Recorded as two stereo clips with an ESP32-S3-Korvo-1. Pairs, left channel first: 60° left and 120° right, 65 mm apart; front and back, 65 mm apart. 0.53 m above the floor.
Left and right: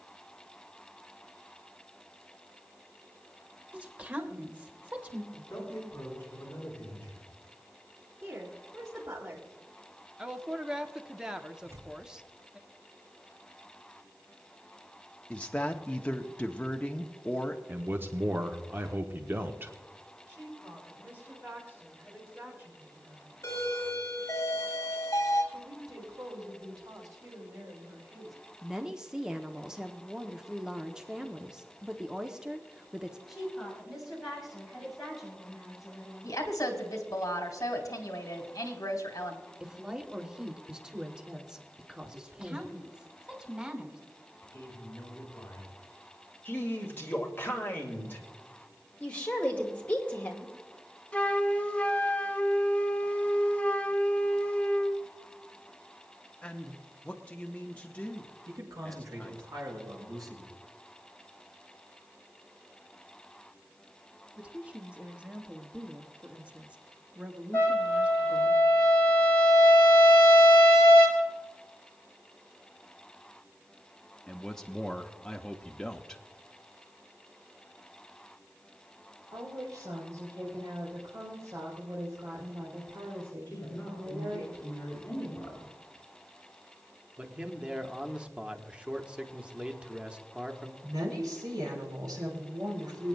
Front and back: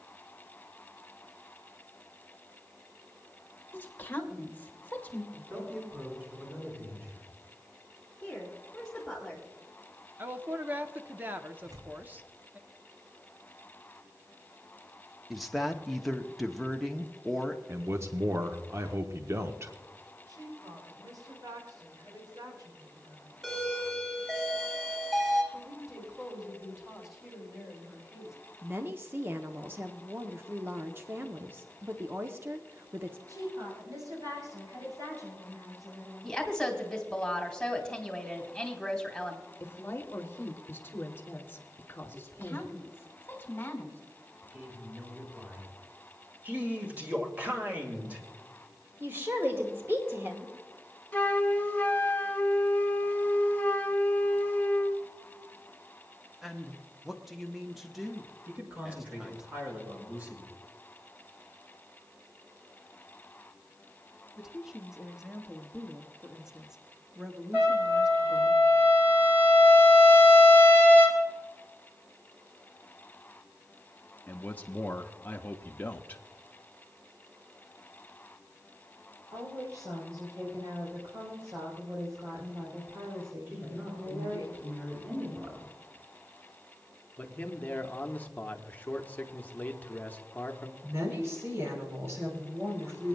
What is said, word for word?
His countenance, such an... Don't be approved for another condition. Here, where's the butler? I will photograph the cadavers, of course. Is that either diverting or... And what's more, I hope you don't. Chief Cop, Mister Baxter had extractions to be done. The wounded clothes have been tossed here and there in the raccoons. Many sea animals have wonderfully large families, but the oyster, with its... Chief Cop, Mister Baxter had exaggerated matters a little. The episodes of this ballade are so attenuated, any grosser element... If light or heat is too intense, it causes pain. Countenance, such manners. Gave me no reply. Heave to your kind! You surely didn't speak to him. And what do you mean to do? You could concentrate entirely on Lucy. The teachings and example of Buddha, for instance, revolutionized birth. And what's more, I hope you don't. All which songs are taken out of the common stock of what is gotten by the piracy. You have not been very appear anywhere. But him there on the spot, a short sickness laid to rest, far from... Many sea animals have wonderfully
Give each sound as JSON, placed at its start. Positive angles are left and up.
{"t": 3.7, "sound": "a woman speaking", "azimuth_deg": -60, "distance_m": 1.8}
{"t": 5.3, "sound": "a man speaking", "azimuth_deg": 120, "distance_m": 6.5}
{"t": 8.2, "sound": "a woman speaking", "azimuth_deg": -85, "distance_m": 3.0}
{"t": 10.2, "sound": "a woman speaking", "azimuth_deg": 170, "distance_m": 0.8}
{"t": 11.6, "sound": "tearing paper", "azimuth_deg": -165, "distance_m": 3.5}
{"t": 15.3, "sound": "a woman speaking", "azimuth_deg": 85, "distance_m": 0.7}
{"t": 17.7, "sound": "a man speaking", "azimuth_deg": -165, "distance_m": 0.8}
{"t": 20.3, "sound": "a woman speaking", "azimuth_deg": 180, "distance_m": 4.0}
{"t": 23.4, "sound": "a doorbell", "azimuth_deg": 90, "distance_m": 3.0}
{"t": 25.5, "sound": "a woman speaking", "azimuth_deg": -95, "distance_m": 5.0}
{"t": 28.6, "sound": "a woman speaking", "azimuth_deg": 165, "distance_m": 0.8}
{"t": 33.3, "sound": "a woman speaking", "azimuth_deg": 155, "distance_m": 6.5}
{"t": 36.2, "sound": "a woman speaking", "azimuth_deg": 80, "distance_m": 2.0}
{"t": 39.6, "sound": "a woman speaking", "azimuth_deg": -50, "distance_m": 2.0}
{"t": 42.2, "sound": "a woman speaking", "azimuth_deg": -45, "distance_m": 1.6}
{"t": 44.4, "sound": "a man speaking", "azimuth_deg": 115, "distance_m": 4.0}
{"t": 46.5, "sound": "a man speaking", "azimuth_deg": 115, "distance_m": 2.0}
{"t": 49.0, "sound": "a woman speaking", "azimuth_deg": 125, "distance_m": 2.0}
{"t": 51.1, "sound": "a flute", "azimuth_deg": 10, "distance_m": 0.8}
{"t": 56.4, "sound": "a man speaking", "azimuth_deg": 95, "distance_m": 0.9}
{"t": 58.5, "sound": "a man speaking", "azimuth_deg": -120, "distance_m": 5.5}
{"t": 64.4, "sound": "a woman speaking", "azimuth_deg": -110, "distance_m": 1.2}
{"t": 67.5, "sound": "a trumpet", "azimuth_deg": 115, "distance_m": 3.0}
{"t": 74.3, "sound": "a man speaking", "azimuth_deg": -15, "distance_m": 0.7}
{"t": 79.3, "sound": "a woman speaking", "azimuth_deg": -150, "distance_m": 3.5}
{"t": 83.5, "sound": "a woman speaking", "azimuth_deg": 120, "distance_m": 6.5}
{"t": 87.2, "sound": "a man speaking", "azimuth_deg": -55, "distance_m": 1.1}
{"t": 90.8, "sound": "a woman speaking", "azimuth_deg": -135, "distance_m": 5.5}